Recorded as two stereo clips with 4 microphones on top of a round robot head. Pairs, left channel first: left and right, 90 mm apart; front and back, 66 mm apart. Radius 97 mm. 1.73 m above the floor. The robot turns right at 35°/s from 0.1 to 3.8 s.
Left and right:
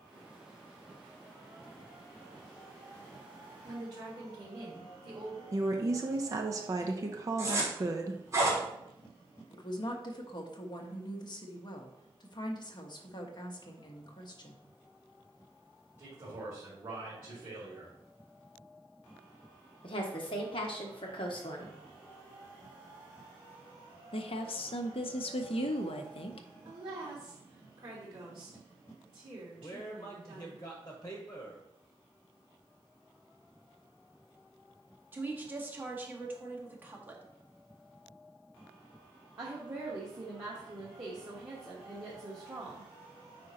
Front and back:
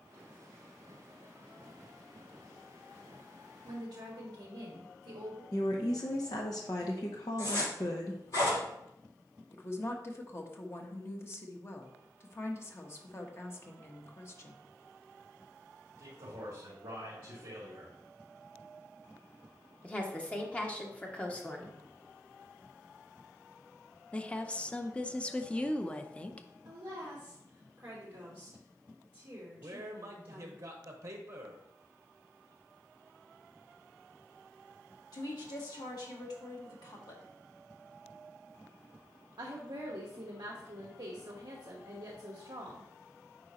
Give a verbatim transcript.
When the dragon came in, the old... You were easily satisfied if you called that good. It was not difficult for one who knew the city well to find his house without asking any question. Take the horse and ride to failure. It has the same passion for coastline. They have some business with you, I think. Alas, cried the ghost. Tear. Where might he have got the paper? To each discharge he retorted with a couplet. I have rarely seen a masculine face so handsome and yet so strong.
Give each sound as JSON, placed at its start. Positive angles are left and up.
{"t": 3.6, "sound": "a woman speaking", "azimuth_deg": -150, "distance_m": 1.6}
{"t": 5.5, "sound": "a woman speaking", "azimuth_deg": -35, "distance_m": 0.7}
{"t": 7.4, "sound": "a zipper", "azimuth_deg": -35, "distance_m": 3.5}
{"t": 9.5, "sound": "a woman speaking", "azimuth_deg": 50, "distance_m": 1.2}
{"t": 16.0, "sound": "a man speaking", "azimuth_deg": -140, "distance_m": 2.0}
{"t": 19.8, "sound": "a woman speaking", "azimuth_deg": 70, "distance_m": 1.0}
{"t": 24.1, "sound": "a woman speaking", "azimuth_deg": 75, "distance_m": 0.6}
{"t": 26.6, "sound": "a woman speaking", "azimuth_deg": -115, "distance_m": 3.0}
{"t": 29.5, "sound": "a man speaking", "azimuth_deg": 150, "distance_m": 0.8}
{"t": 35.1, "sound": "a woman speaking", "azimuth_deg": -20, "distance_m": 1.6}
{"t": 39.4, "sound": "a woman speaking", "azimuth_deg": -145, "distance_m": 1.2}